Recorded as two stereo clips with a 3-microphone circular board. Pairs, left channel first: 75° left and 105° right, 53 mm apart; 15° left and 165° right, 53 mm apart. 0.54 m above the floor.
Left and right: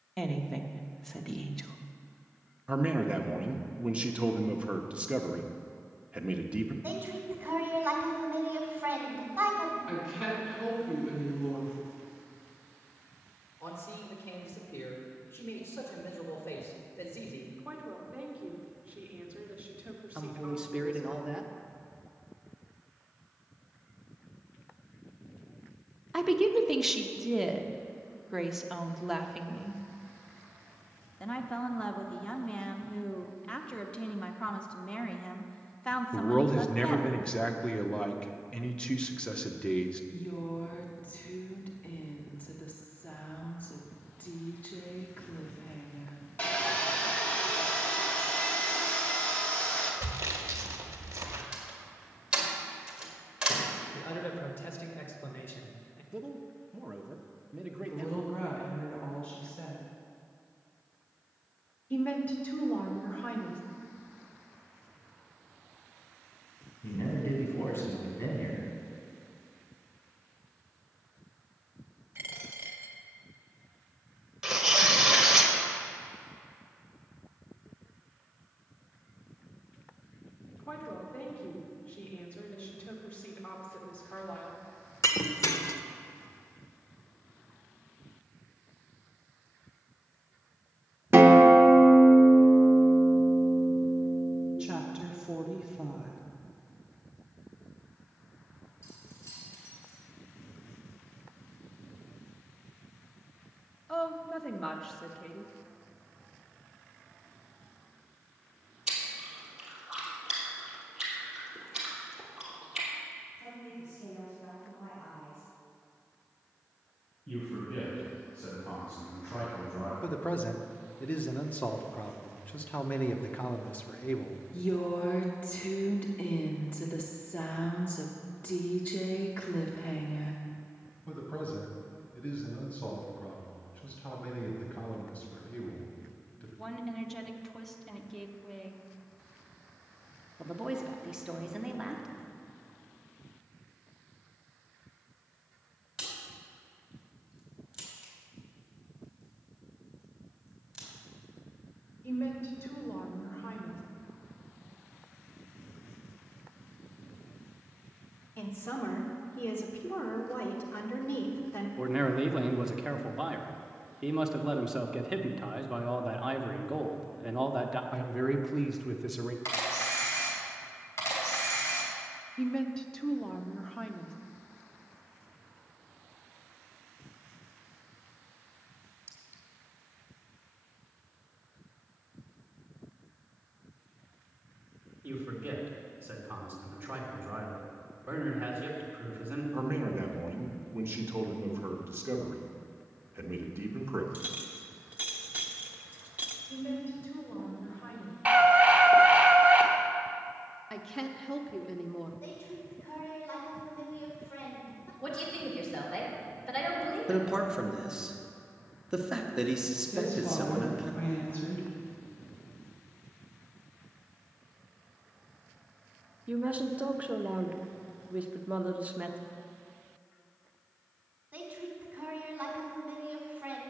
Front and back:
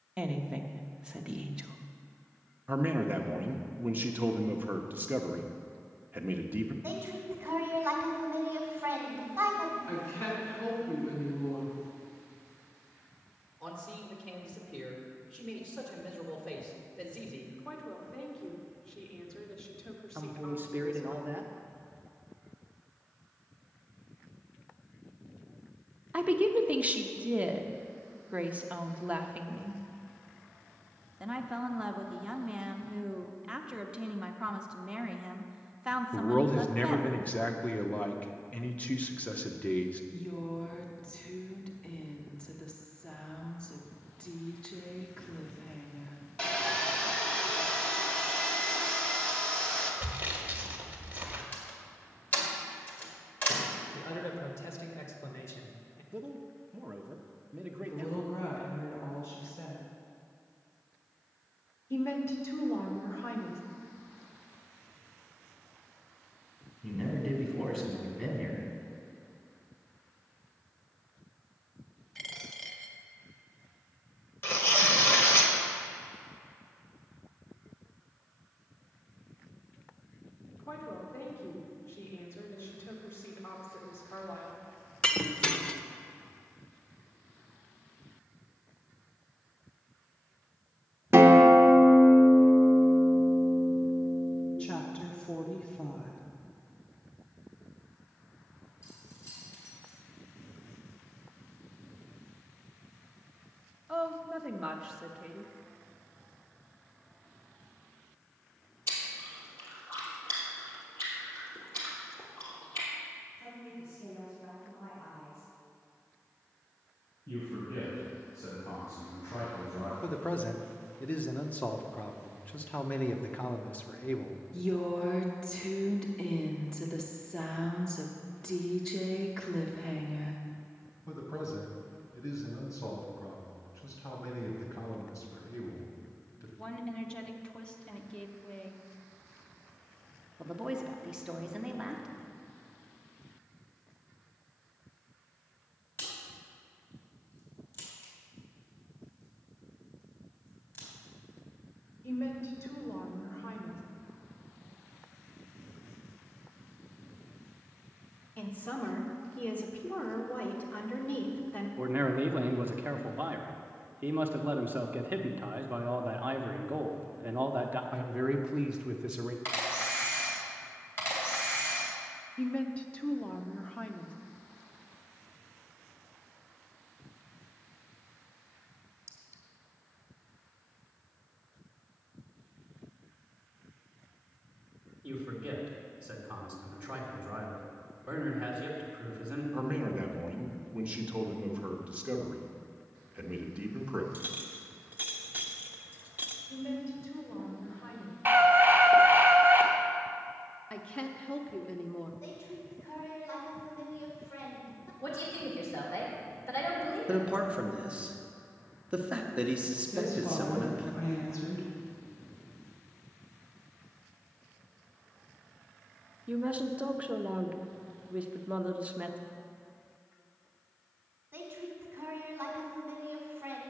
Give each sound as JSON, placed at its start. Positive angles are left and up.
{"t": 0.2, "sound": "a woman speaking", "azimuth_deg": 150, "distance_m": 0.7}
{"t": 2.7, "sound": "a man speaking", "azimuth_deg": -150, "distance_m": 0.7}
{"t": 6.8, "sound": "a woman speaking", "azimuth_deg": -140, "distance_m": 1.8}
{"t": 9.9, "sound": "a woman speaking", "azimuth_deg": -15, "distance_m": 4.0}
{"t": 13.6, "sound": "a man speaking", "azimuth_deg": 85, "distance_m": 2.0}
{"t": 17.6, "sound": "a woman speaking", "azimuth_deg": -55, "distance_m": 1.5}
{"t": 20.1, "sound": "a man speaking", "azimuth_deg": -170, "distance_m": 0.8}
{"t": 26.1, "sound": "a woman speaking", "azimuth_deg": 180, "distance_m": 0.6}
{"t": 31.2, "sound": "a woman speaking", "azimuth_deg": 135, "distance_m": 0.7}
{"t": 36.1, "sound": "a man speaking", "azimuth_deg": 30, "distance_m": 0.7}
{"t": 40.1, "sound": "a woman speaking", "azimuth_deg": 75, "distance_m": 0.8}
{"t": 46.4, "sound": "sawing", "azimuth_deg": 75, "distance_m": 1.3}
{"t": 50.0, "sound": "sawing", "azimuth_deg": -105, "distance_m": 1.2}
{"t": 51.5, "sound": "a door slam", "azimuth_deg": -35, "distance_m": 1.7}
{"t": 53.9, "sound": "a man speaking", "azimuth_deg": 35, "distance_m": 1.4}
{"t": 56.1, "sound": "a man speaking", "azimuth_deg": -145, "distance_m": 0.6}
{"t": 57.8, "sound": "a woman speaking", "azimuth_deg": 10, "distance_m": 1.7}
{"t": 61.9, "sound": "a woman speaking", "azimuth_deg": 25, "distance_m": 1.5}
{"t": 66.8, "sound": "a man speaking", "azimuth_deg": 100, "distance_m": 2.5}
{"t": 72.2, "sound": "a dropped coin", "azimuth_deg": -65, "distance_m": 0.9}
{"t": 74.4, "sound": "tearing paper", "azimuth_deg": -25, "distance_m": 1.3}
{"t": 80.6, "sound": "a woman speaking", "azimuth_deg": 25, "distance_m": 1.7}
{"t": 85.0, "sound": "breaking glass", "azimuth_deg": 90, "distance_m": 0.5}
{"t": 91.1, "sound": "a guitar", "azimuth_deg": -135, "distance_m": 0.8}
{"t": 94.6, "sound": "a woman speaking", "azimuth_deg": -40, "distance_m": 0.8}
{"t": 98.8, "sound": "keys jangling", "azimuth_deg": 50, "distance_m": 4.0}
{"t": 103.9, "sound": "a woman speaking", "azimuth_deg": 140, "distance_m": 0.6}
{"t": 108.9, "sound": "chewing", "azimuth_deg": -25, "distance_m": 3.0}
{"t": 113.4, "sound": "a woman speaking", "azimuth_deg": 30, "distance_m": 3.5}
{"t": 117.3, "sound": "a man speaking", "azimuth_deg": 5, "distance_m": 3.0}
{"t": 120.0, "sound": "a man speaking", "azimuth_deg": 50, "distance_m": 0.7}
{"t": 124.5, "sound": "a woman speaking", "azimuth_deg": 85, "distance_m": 0.8}
{"t": 131.1, "sound": "a man speaking", "azimuth_deg": 10, "distance_m": 2.5}
{"t": 136.6, "sound": "a woman speaking", "azimuth_deg": -5, "distance_m": 0.8}
{"t": 140.4, "sound": "a woman speaking", "azimuth_deg": -135, "distance_m": 0.9}
{"t": 146.0, "sound": "a crack", "azimuth_deg": -30, "distance_m": 3.0}
{"t": 152.0, "sound": "a woman speaking", "azimuth_deg": 40, "distance_m": 1.7}
{"t": 158.4, "sound": "a woman speaking", "azimuth_deg": 65, "distance_m": 1.3}
{"t": 161.8, "sound": "a man speaking", "azimuth_deg": -175, "distance_m": 0.8}
{"t": 167.9, "sound": "a man speaking", "azimuth_deg": 170, "distance_m": 0.6}
{"t": 169.4, "sound": "a camera shutter", "azimuth_deg": 60, "distance_m": 3.0}
{"t": 172.4, "sound": "a woman speaking", "azimuth_deg": 20, "distance_m": 0.6}
{"t": 179.1, "sound": "a clink", "azimuth_deg": -140, "distance_m": 1.5}
{"t": 185.0, "sound": "a man speaking", "azimuth_deg": -110, "distance_m": 1.7}
{"t": 189.5, "sound": "a man speaking", "azimuth_deg": -105, "distance_m": 1.0}
{"t": 194.1, "sound": "a clink", "azimuth_deg": -135, "distance_m": 0.8}
{"t": 196.5, "sound": "a woman speaking", "azimuth_deg": 35, "distance_m": 2.5}
{"t": 198.2, "sound": "a scream", "azimuth_deg": -150, "distance_m": 1.3}
{"t": 200.7, "sound": "a woman speaking", "azimuth_deg": 5, "distance_m": 0.6}
{"t": 202.2, "sound": "a woman speaking", "azimuth_deg": 35, "distance_m": 2.0}
{"t": 205.0, "sound": "a woman speaking", "azimuth_deg": 5, "distance_m": 2.0}
{"t": 207.1, "sound": "a man speaking", "azimuth_deg": -155, "distance_m": 0.9}
{"t": 209.9, "sound": "a woman speaking", "azimuth_deg": 20, "distance_m": 3.0}
{"t": 216.3, "sound": "a woman speaking", "azimuth_deg": -130, "distance_m": 0.7}
{"t": 221.3, "sound": "a woman speaking", "azimuth_deg": -145, "distance_m": 1.8}